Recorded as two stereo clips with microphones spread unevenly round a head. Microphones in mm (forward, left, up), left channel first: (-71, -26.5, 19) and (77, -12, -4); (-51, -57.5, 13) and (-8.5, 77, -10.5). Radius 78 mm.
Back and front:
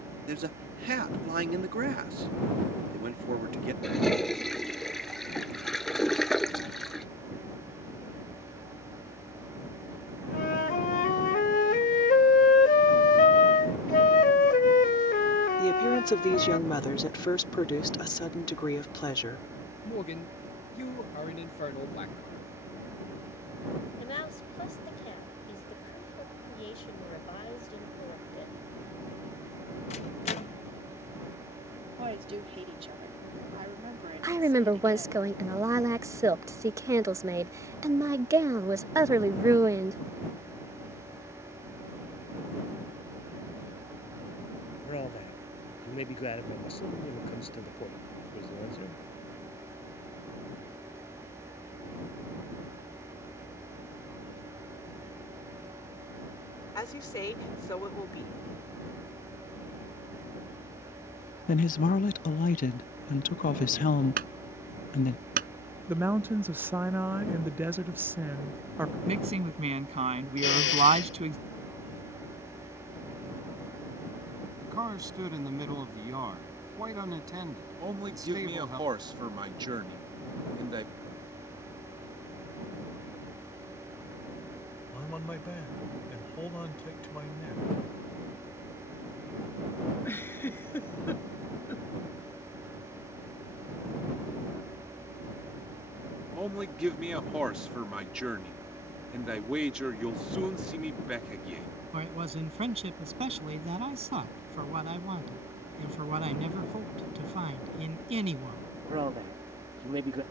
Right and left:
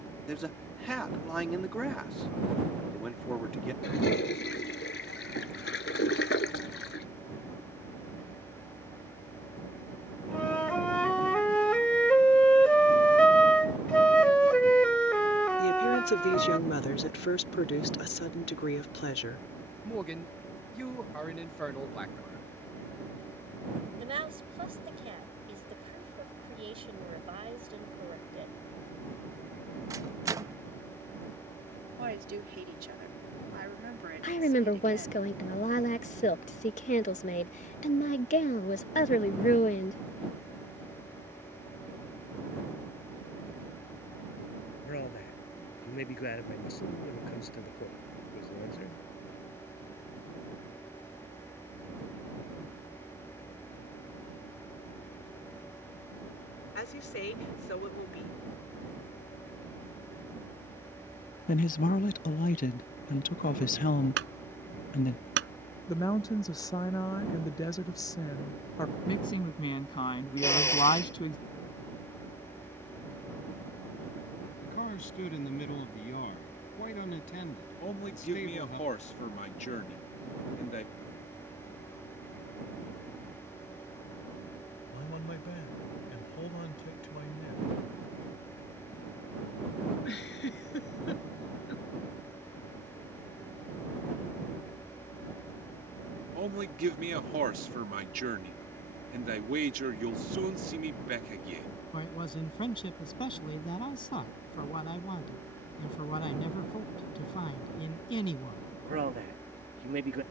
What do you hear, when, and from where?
0.3 s a man speaking: 20° right
3.8 s a toilet flushing: 90° right
10.3 s a flute: straight behind
15.6 s a woman speaking: 110° right
19.8 s a man speaking: 155° left
24.0 s a woman speaking: 125° left
29.9 s a microwave: 135° left
32.0 s a woman speaking: 60° left
34.2 s a woman speaking: 60° right
44.8 s a man speaking: 120° right
56.8 s a woman speaking: 110° right
61.5 s a woman speaking: 140° right
64.2 s a clunk: 45° left
65.9 s a woman speaking: 45° right
69.1 s a woman speaking: 45° right
70.4 s a drill: straight behind
74.6 s a man speaking: 60° right
77.8 s a man speaking: 55° right
84.9 s a man speaking: 95° right
90.0 s a giggle: 100° right
96.3 s a man speaking: 90° left
101.9 s a man speaking: 45° right
108.8 s a man speaking: 60° left